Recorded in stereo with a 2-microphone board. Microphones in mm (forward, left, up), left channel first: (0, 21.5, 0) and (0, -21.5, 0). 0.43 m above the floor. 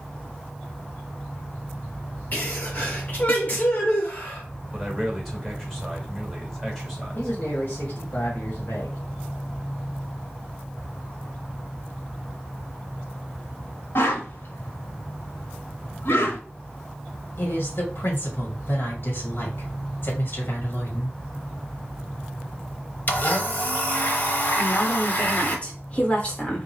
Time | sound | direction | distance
2.3 | a sneeze | 40° left (ahead or behind) | 1.0 m
4.7 | a man speaking | 5° left (ahead or behind) | 1.8 m
7.2 | a man speaking | 50° left (ahead or behind) | 1.2 m
13.9 | a whoosh | 60° left (ahead or behind) | 1.3 m
17.4 | a woman speaking | 60° left (ahead or behind) | 1.7 m
23.1 | a blender | 45° left (ahead or behind) | 0.8 m
24.6 | a woman speaking | 30° left (ahead or behind) | 1.0 m